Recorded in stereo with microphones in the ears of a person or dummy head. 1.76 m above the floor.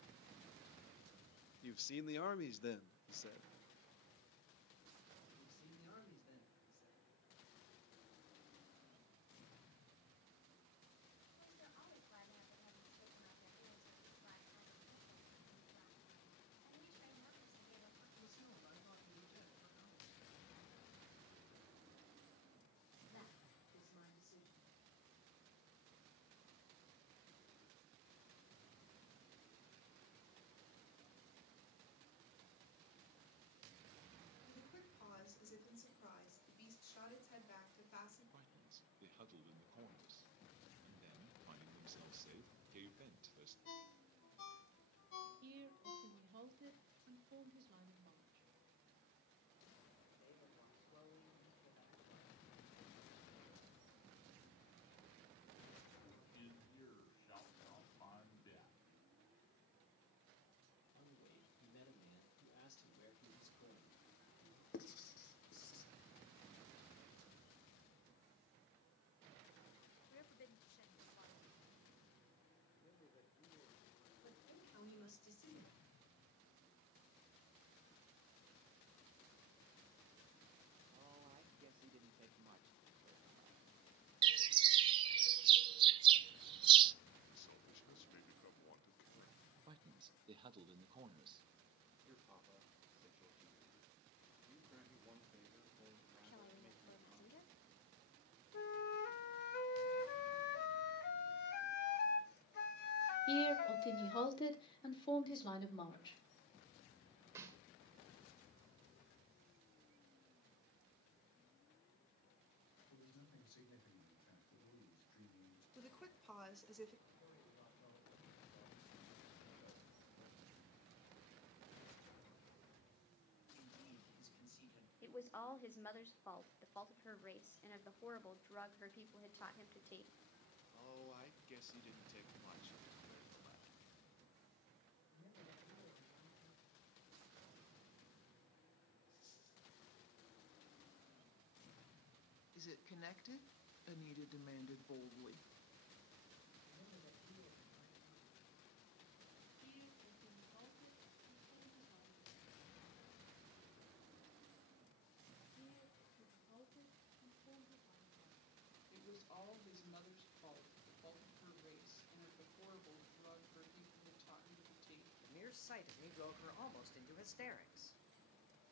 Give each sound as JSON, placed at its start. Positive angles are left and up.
{"t": 1.6, "sound": "a man speaking", "side_deg": 55, "distance_m": 0.5}
{"t": 5.3, "sound": "a man speaking", "side_deg": 65, "distance_m": 6.5}
{"t": 11.4, "sound": "a woman speaking", "side_deg": 65, "distance_m": 8.5}
{"t": 18.2, "sound": "a woman speaking", "side_deg": 65, "distance_m": 9.0}
{"t": 23.1, "sound": "a woman speaking", "side_deg": 75, "distance_m": 3.5}
{"t": 34.5, "sound": "a woman speaking", "side_deg": 55, "distance_m": 4.0}
{"t": 38.3, "sound": "a man speaking", "side_deg": -45, "distance_m": 1.1}
{"t": 43.6, "sound": "a ringtone", "side_deg": 65, "distance_m": 2.5}
{"t": 45.4, "sound": "a woman speaking", "side_deg": -55, "distance_m": 2.0}
{"t": 50.0, "sound": "a man speaking", "side_deg": 65, "distance_m": 5.5}
{"t": 56.0, "sound": "a man speaking", "side_deg": 25, "distance_m": 4.5}
{"t": 60.9, "sound": "a man speaking", "side_deg": 65, "distance_m": 9.0}
{"t": 64.7, "sound": "writing", "side_deg": 50, "distance_m": 1.1}
{"t": 70.1, "sound": "a woman speaking", "side_deg": 55, "distance_m": 1.1}
{"t": 72.7, "sound": "a man speaking", "side_deg": 25, "distance_m": 2.0}
{"t": 74.2, "sound": "a woman speaking", "side_deg": 85, "distance_m": 7.0}
{"t": 80.9, "sound": "a man speaking", "side_deg": -35, "distance_m": 0.7}
{"t": 84.2, "sound": "a bird", "side_deg": -30, "distance_m": 0.6}
{"t": 87.3, "sound": "a man speaking", "side_deg": 65, "distance_m": 1.3}
{"t": 89.7, "sound": "a man speaking", "side_deg": -30, "distance_m": 1.0}
{"t": 92.1, "sound": "a man speaking", "side_deg": -5, "distance_m": 2.5}
{"t": 96.2, "sound": "a woman speaking", "side_deg": 55, "distance_m": 1.0}
{"t": 98.5, "sound": "a flute", "side_deg": 55, "distance_m": 1.1}
{"t": 103.3, "sound": "a woman speaking", "side_deg": 25, "distance_m": 3.5}
{"t": 107.3, "sound": "a snare drum", "side_deg": -15, "distance_m": 2.5}
{"t": 112.9, "sound": "a man speaking", "side_deg": 80, "distance_m": 7.5}
{"t": 115.8, "sound": "a woman speaking", "side_deg": 0, "distance_m": 2.0}
{"t": 117.1, "sound": "a man speaking", "side_deg": 55, "distance_m": 3.0}
{"t": 123.5, "sound": "a man speaking", "side_deg": 65, "distance_m": 6.5}
{"t": 125.0, "sound": "a woman speaking", "side_deg": 15, "distance_m": 1.1}
{"t": 130.7, "sound": "a man speaking", "side_deg": 40, "distance_m": 0.9}
{"t": 135.1, "sound": "a man speaking", "side_deg": 65, "distance_m": 7.5}
{"t": 139.1, "sound": "a dropped coin", "side_deg": 75, "distance_m": 7.0}
{"t": 142.6, "sound": "a woman speaking", "side_deg": 65, "distance_m": 0.9}
{"t": 146.7, "sound": "a man speaking", "side_deg": 60, "distance_m": 6.0}
{"t": 149.6, "sound": "a woman speaking", "side_deg": 45, "distance_m": 4.0}
{"t": 155.6, "sound": "a woman speaking", "side_deg": 35, "distance_m": 3.5}
{"t": 158.9, "sound": "a woman speaking", "side_deg": 30, "distance_m": 4.0}
{"t": 165.2, "sound": "a man speaking", "side_deg": 50, "distance_m": 1.0}